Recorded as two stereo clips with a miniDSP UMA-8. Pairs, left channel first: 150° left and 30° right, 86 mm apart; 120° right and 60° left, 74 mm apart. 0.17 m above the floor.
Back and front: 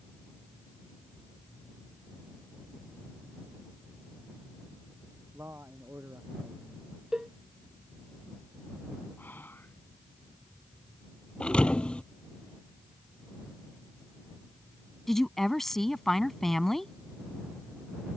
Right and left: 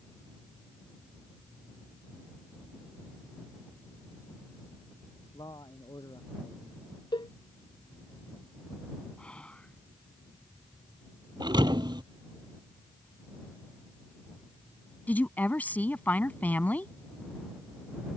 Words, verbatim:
Law and order of housing. Did you ever see a finer family?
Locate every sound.
5.3 s a man speaking: 95° right
7.1 s a cowbell: 115° right
9.2 s whispering: 175° right
11.4 s a thud: 70° left
15.1 s a woman speaking: 130° right